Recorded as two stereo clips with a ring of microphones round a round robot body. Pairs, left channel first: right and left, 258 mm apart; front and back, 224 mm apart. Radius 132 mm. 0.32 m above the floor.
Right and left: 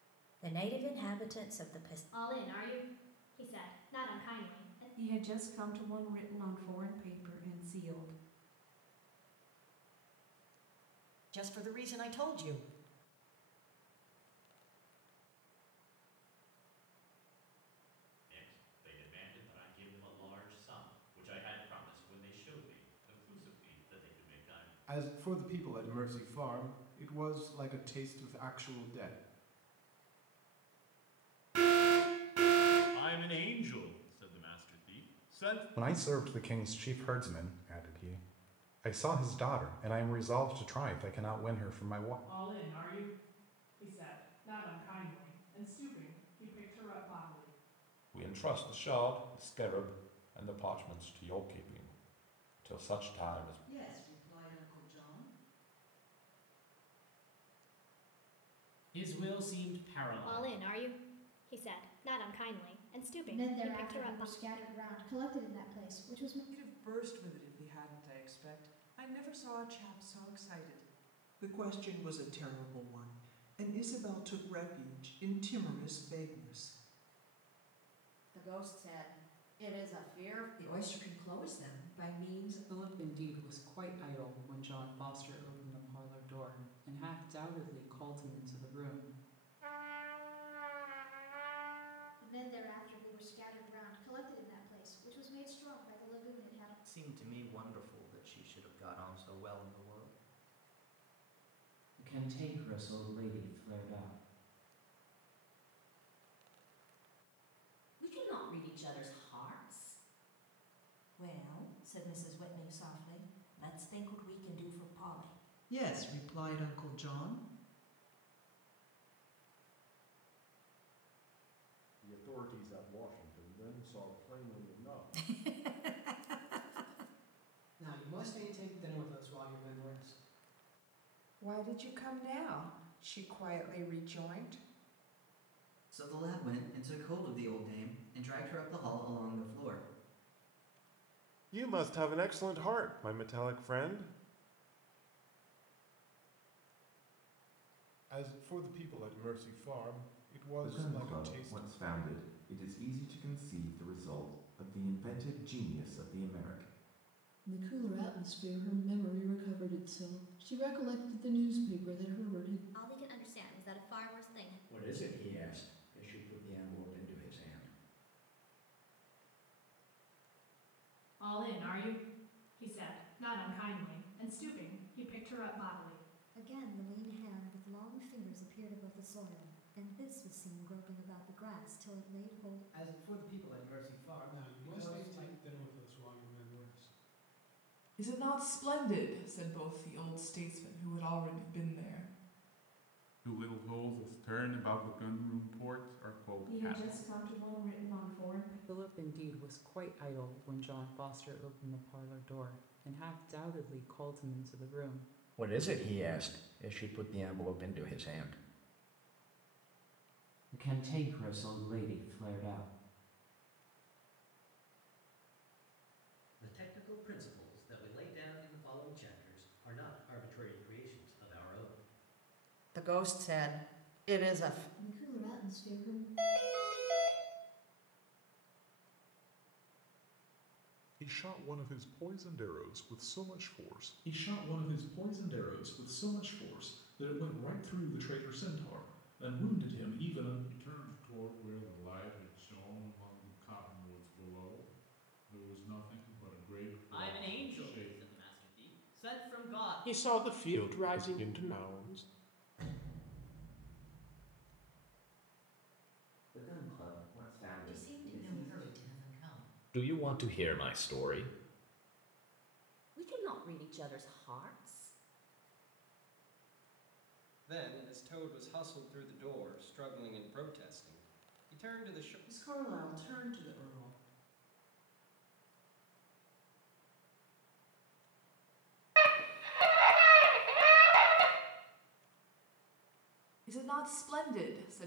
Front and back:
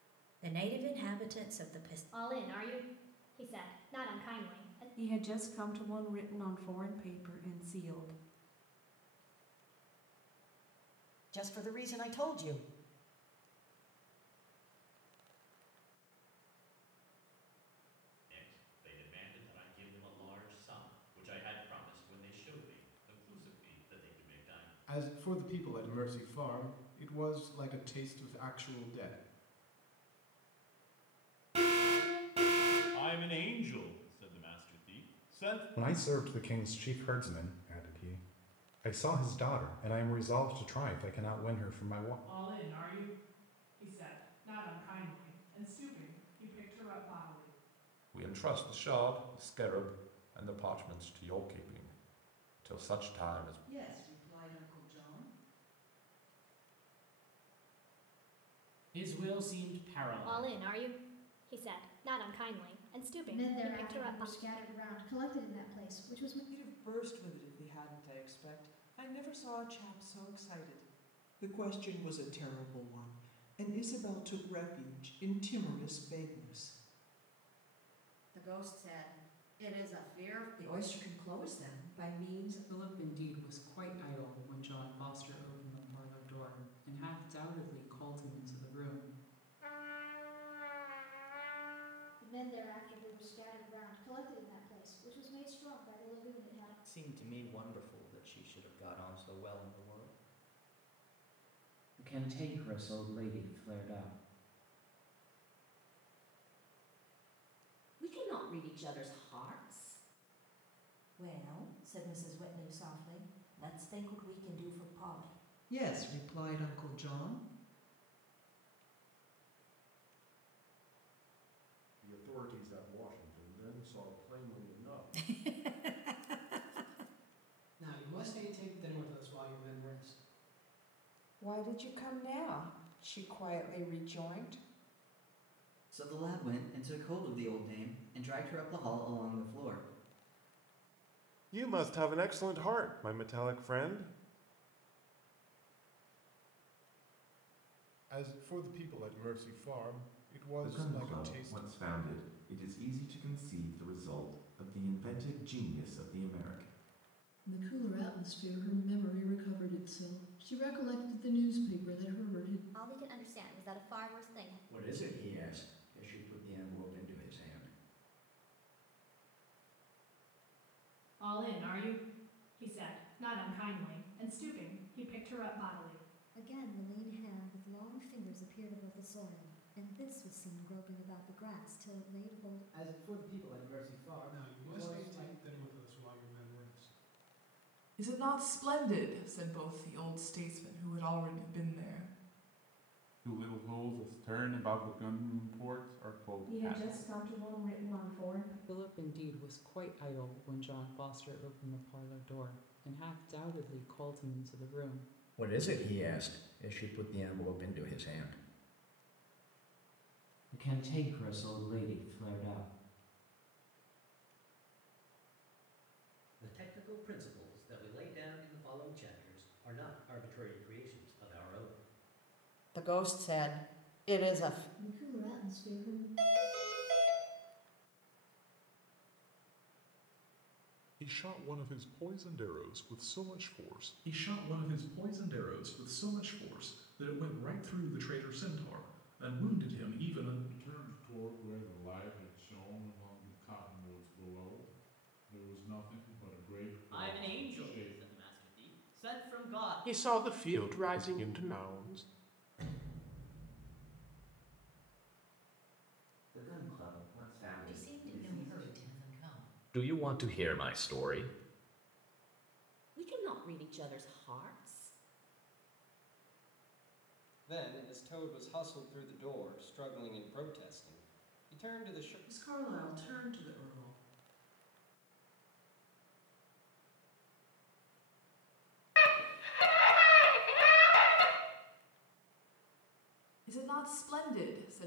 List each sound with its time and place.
0.4 s a woman speaking: 160° right, 1.6 m
2.1 s a woman speaking: 90° right, 1.5 m
5.0 s a woman speaking: 90° left, 3 m
11.3 s a man speaking: 75° left, 2 m
18.3 s a man speaking: 140° left, 9 m
24.9 s a man speaking: 10° left, 2.5 m
31.6 s an alarm: 120° left, 6.5 m
32.9 s a man speaking: 55° right, 1.6 m
35.8 s a man speaking: 5° left, 1.0 m
42.2 s a woman speaking: 165° right, 8.5 m
48.1 s a man speaking: 145° right, 1.6 m
53.7 s a woman speaking: 130° right, 5.5 m
58.9 s a man speaking: 130° right, 2.5 m
60.2 s a woman speaking: 130° right, 1.0 m
63.3 s a woman speaking: 20° left, 4.5 m
66.5 s a woman speaking: 55° left, 3 m
71.4 s a woman speaking: 50° left, 4 m
78.3 s a woman speaking: 160° left, 5 m
80.6 s a woman speaking: 130° right, 6.5 m
82.7 s a woman speaking: 20° left, 4.5 m
89.6 s a trumpet: 35° left, 1.8 m
92.2 s a woman speaking: 70° right, 5 m
96.8 s a man speaking: 55° left, 3.5 m
102.0 s a woman speaking: 100° left, 4.5 m
108.0 s a woman speaking: 90° right, 6.5 m
111.2 s a woman speaking: 105° right, 3.5 m
115.7 s a woman speaking: 50° right, 2.5 m
122.0 s a man speaking: 165° right, 4 m
125.1 s a giggle: 120° left, 1.2 m
127.8 s a man speaking: 165° left, 8.5 m
131.4 s a woman speaking: 60° left, 2.5 m
135.9 s a man speaking: 120° left, 4 m
141.5 s a man speaking: 135° left, 0.8 m
148.1 s a man speaking: 145° left, 1.7 m
150.6 s a man speaking: 165° left, 2.5 m
157.5 s a woman speaking: 20° left, 4.5 m
162.7 s a woman speaking: 110° right, 1.9 m
164.7 s a man speaking: 145° right, 8 m
171.2 s a woman speaking: 130° right, 4.5 m
176.3 s a woman speaking: 45° left, 3 m
182.7 s a man speaking: 105° right, 5.5 m
184.3 s a man speaking: 155° right, 5.5 m
188.0 s a woman speaking: 150° right, 3 m
193.2 s a man speaking: 110° right, 1.7 m
196.5 s a woman speaking: 85° right, 3 m
198.7 s a woman speaking: 20° left, 0.9 m
205.4 s a man speaking: 5° left, 1.6 m
210.5 s a woman speaking: 10° left, 2.5 m
216.4 s a man speaking: 125° right, 6 m
222.8 s a woman speaking: 60° left, 1.4 m
224.8 s a woman speaking: 115° right, 3 m
226.2 s a doorbell: 170° left, 4.5 m
231.0 s a man speaking: 145° left, 0.9 m
234.1 s a man speaking: 155° right, 4 m
240.5 s a man speaking: 55° right, 3.5 m
246.9 s a man speaking: 135° right, 3.5 m
249.8 s a woman speaking: 100° right, 1.0 m
252.6 s an explosion: 135° left, 5.5 m
256.3 s a man speaking: 155° right, 6.5 m
257.7 s a woman speaking: 135° left, 8.5 m
259.7 s a man speaking: 80° right, 1.0 m
263.0 s a woman speaking: 155° left, 1.1 m
267.5 s a man speaking: 60° left, 2.5 m
272.3 s a woman speaking: 165° left, 5 m
279.0 s a scream: 15° left, 2 m
283.5 s a woman speaking: straight ahead, 2.5 m